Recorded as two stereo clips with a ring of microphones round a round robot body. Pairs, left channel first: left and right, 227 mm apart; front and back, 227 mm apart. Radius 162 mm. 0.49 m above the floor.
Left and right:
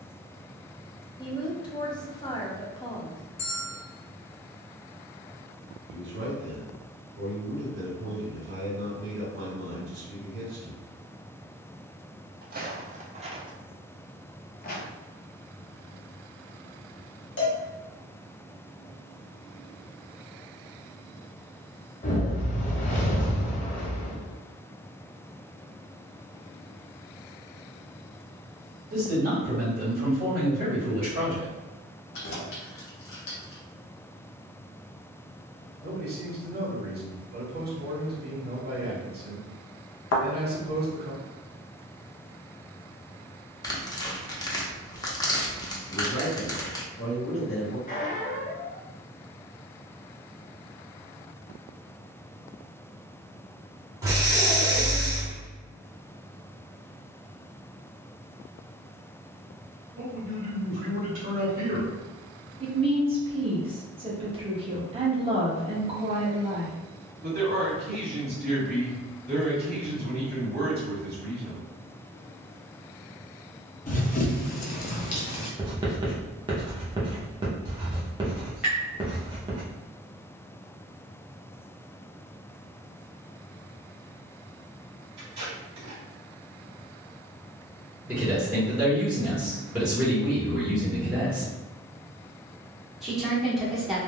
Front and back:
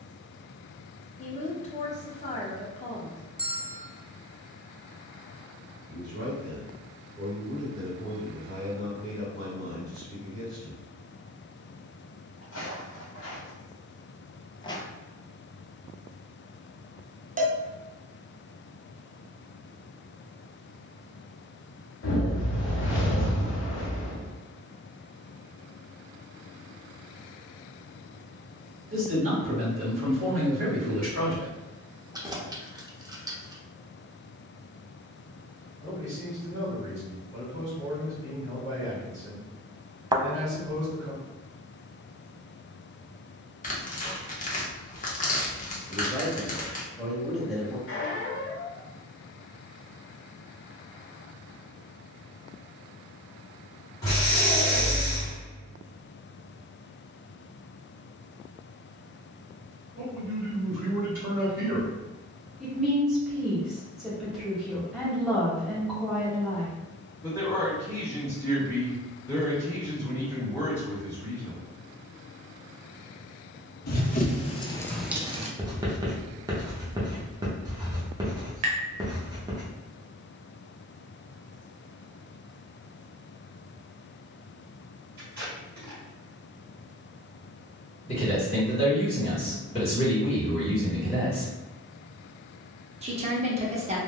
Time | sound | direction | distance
1.2 | a woman speaking | 30° left | 0.8 m
3.4 | a bell | 110° left | 0.7 m
5.9 | a man speaking | 130° right | 1.9 m
12.4 | footsteps | 45° right | 1.1 m
17.4 | a cowbell | 125° left | 0.7 m
22.0 | a whoosh | 30° left | 1.1 m
28.9 | a man speaking | 135° right | 1.9 m
32.1 | keys jangling | 110° left | 0.7 m
35.8 | a man speaking | 75° right | 1.5 m
40.1 | a thud | 110° left | 0.6 m
43.6 | tearing paper | 25° left | 0.8 m
45.9 | a man speaking | 90° left | 1.7 m
47.9 | a squeak | 30° left | 0.9 m
54.0 | breathing | 40° right | 1.0 m
60.0 | a man speaking | 125° right | 1.9 m
62.6 | a woman speaking | 95° right | 0.8 m
67.2 | a man speaking | 75° right | 1.8 m
73.9 | running footsteps | 40° left | 0.9 m
75.6 | writing | 130° right | 0.6 m
78.6 | tapping | 175° right | 0.6 m
85.2 | tape being pulled | 125° right | 1.6 m
88.1 | a man speaking | 10° right | 1.3 m
93.0 | a woman speaking | straight behind | 0.7 m